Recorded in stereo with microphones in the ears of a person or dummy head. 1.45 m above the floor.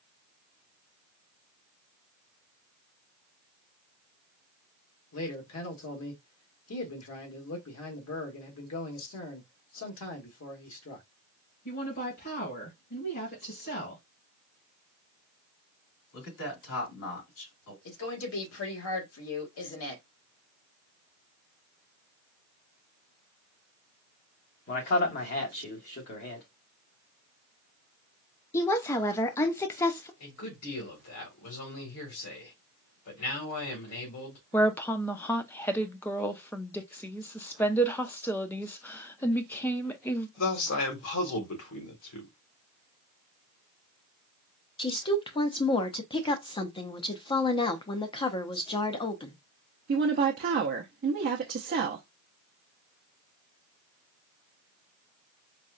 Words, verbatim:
Later, Pennell told me he had been trying to look behind the berg and had been going astern some time before he struck. You want to buy power, and we have it to sell. Look at that top notch. Oh. It's going to be pretty hard for you, isn't it? When I caught up my hat, she shook her head. He was, however, unsuccessful. A good deal of that was only hearsay, but now I am enabled... Whereupon the hot-headed girl from Dixie suspended hostilities and became a... Thus I am puzzled between the two. She stooped once more to pick up something which had fallen out when the cover was jarred open. You want to buy power, and we have it to sell.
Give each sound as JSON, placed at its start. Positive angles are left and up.
{"t": 5.1, "sound": "a man speaking", "side_deg": 75, "distance_m": 1.3}
{"t": 11.7, "sound": "a woman speaking", "side_deg": 45, "distance_m": 2.0}
{"t": 16.1, "sound": "a man speaking", "side_deg": 80, "distance_m": 3.0}
{"t": 17.9, "sound": "a woman speaking", "side_deg": 85, "distance_m": 1.4}
{"t": 24.7, "sound": "a man speaking", "side_deg": 55, "distance_m": 1.4}
{"t": 28.5, "sound": "a woman speaking", "side_deg": 20, "distance_m": 0.6}
{"t": 30.2, "sound": "a man speaking", "side_deg": 85, "distance_m": 1.6}
{"t": 34.5, "sound": "a woman speaking", "side_deg": 15, "distance_m": 0.5}
{"t": 40.4, "sound": "a man speaking", "side_deg": 85, "distance_m": 1.6}
{"t": 44.8, "sound": "a woman speaking", "side_deg": 25, "distance_m": 0.7}
{"t": 49.9, "sound": "a woman speaking", "side_deg": -50, "distance_m": 0.6}